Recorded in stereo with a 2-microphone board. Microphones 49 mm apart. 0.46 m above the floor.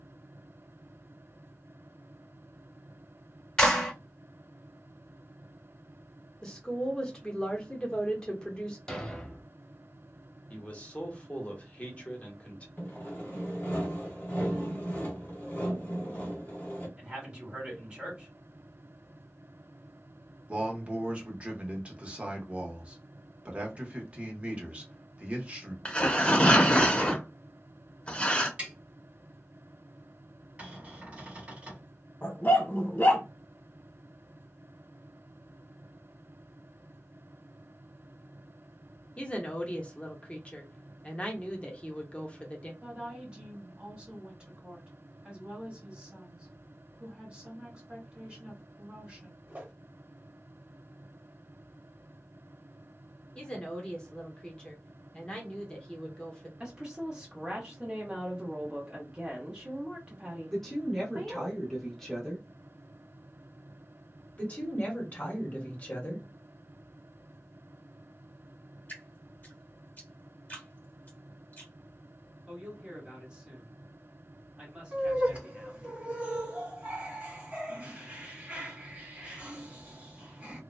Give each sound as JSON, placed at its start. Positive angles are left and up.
{"t": 3.6, "sound": "a clap", "side_deg": 15, "distance_m": 1.3}
{"t": 6.4, "sound": "a woman speaking", "side_deg": 10, "distance_m": 1.0}
{"t": 8.9, "sound": "a thud", "side_deg": 15, "distance_m": 0.6}
{"t": 10.5, "sound": "a man speaking", "side_deg": 25, "distance_m": 0.8}
{"t": 12.8, "sound": "sawing", "side_deg": 40, "distance_m": 1.1}
{"t": 17.0, "sound": "a man speaking", "side_deg": -25, "distance_m": 1.7}
{"t": 20.5, "sound": "a man speaking", "side_deg": -30, "distance_m": 0.9}
{"t": 25.9, "sound": "tearing paper", "side_deg": 20, "distance_m": 0.6}
{"t": 28.6, "sound": "tapping", "side_deg": -25, "distance_m": 1.7}
{"t": 30.6, "sound": "a cupboard door", "side_deg": -30, "distance_m": 1.7}
{"t": 32.2, "sound": "a dog barking", "side_deg": 40, "distance_m": 0.7}
{"t": 39.2, "sound": "a woman speaking", "side_deg": 25, "distance_m": 0.7}
{"t": 42.8, "sound": "a woman speaking", "side_deg": -20, "distance_m": 1.8}
{"t": 49.5, "sound": "a whoosh", "side_deg": -30, "distance_m": 0.8}
{"t": 53.4, "sound": "a woman speaking", "side_deg": 15, "distance_m": 0.9}
{"t": 56.6, "sound": "a woman speaking", "side_deg": -20, "distance_m": 0.8}
{"t": 60.5, "sound": "a woman speaking", "side_deg": 5, "distance_m": 0.9}
{"t": 64.4, "sound": "a woman speaking", "side_deg": 25, "distance_m": 1.0}
{"t": 68.9, "sound": "dripping", "side_deg": 30, "distance_m": 1.2}
{"t": 72.5, "sound": "a man speaking", "side_deg": -20, "distance_m": 1.2}
{"t": 74.9, "sound": "laughter", "side_deg": -35, "distance_m": 1.5}